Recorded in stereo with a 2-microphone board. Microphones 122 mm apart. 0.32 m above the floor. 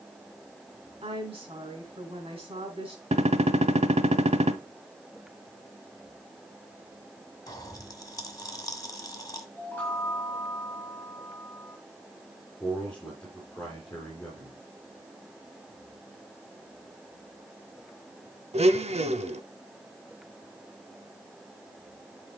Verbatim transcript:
I'm sorry for when I saw this. Quarrels with the proprietary government.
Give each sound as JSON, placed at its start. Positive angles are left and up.
{"t": 1.0, "sound": "a woman speaking", "side_deg": -55, "distance_m": 3.0}
{"t": 3.1, "sound": "a gunshot", "side_deg": -65, "distance_m": 0.9}
{"t": 7.5, "sound": "a pop", "side_deg": 30, "distance_m": 1.5}
{"t": 9.6, "sound": "a chime", "side_deg": 15, "distance_m": 4.5}
{"t": 12.6, "sound": "a man speaking", "side_deg": 10, "distance_m": 3.0}
{"t": 18.5, "sound": "a blender", "side_deg": -65, "distance_m": 0.7}